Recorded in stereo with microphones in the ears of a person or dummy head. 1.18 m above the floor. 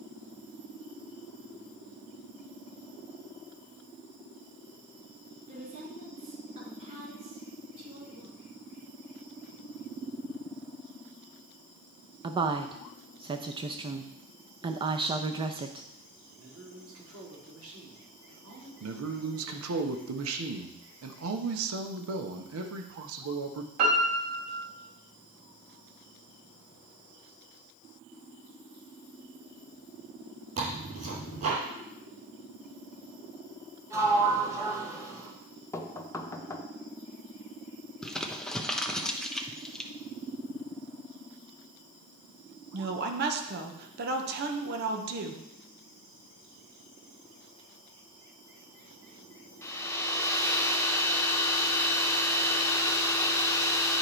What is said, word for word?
Abide, said Sir Tristram, and I shall redress it. Never lose control of the machine, and always, Never lose control of the machine, and always sound the bell on every possible opportunity. No, I must go, but I'll tell you what I'll do.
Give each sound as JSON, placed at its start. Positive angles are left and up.
{"t": 5.5, "sound": "a woman speaking", "side_deg": -40, "distance_m": 3.5}
{"t": 12.2, "sound": "a woman speaking", "side_deg": -25, "distance_m": 0.6}
{"t": 16.4, "sound": "a man speaking", "side_deg": -80, "distance_m": 3.0}
{"t": 18.8, "sound": "a man speaking", "side_deg": -85, "distance_m": 1.0}
{"t": 23.8, "sound": "a piano", "side_deg": -50, "distance_m": 1.8}
{"t": 30.6, "sound": "tearing paper", "side_deg": -50, "distance_m": 5.0}
{"t": 33.9, "sound": "a sliding door", "side_deg": -15, "distance_m": 3.0}
{"t": 35.7, "sound": "knocking", "side_deg": 20, "distance_m": 0.8}
{"t": 38.0, "sound": "crumpling", "side_deg": 0, "distance_m": 0.9}
{"t": 42.7, "sound": "a woman speaking", "side_deg": -50, "distance_m": 1.1}
{"t": 49.6, "sound": "a hair dryer", "side_deg": 15, "distance_m": 0.8}